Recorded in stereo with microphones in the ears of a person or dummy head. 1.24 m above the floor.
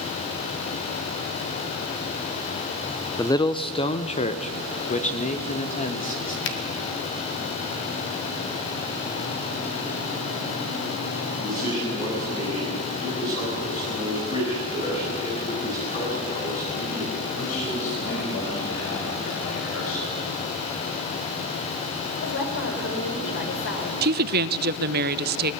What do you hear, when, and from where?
3.2 s a man speaking: 15° left (ahead or behind), 0.6 m; by 6.3 s 40° left (ahead or behind), 2.5 m
6.5 s a finger snap: 70° left (ahead or behind), 1.6 m
11.3 s a man speaking: 35° left (ahead or behind), 9 m
17.4 s a man speaking: 85° left, 8 m
22.2 s a woman speaking: 70° left (ahead or behind), 4.5 m
24.0 s a woman speaking: 50° right (ahead or behind), 0.6 m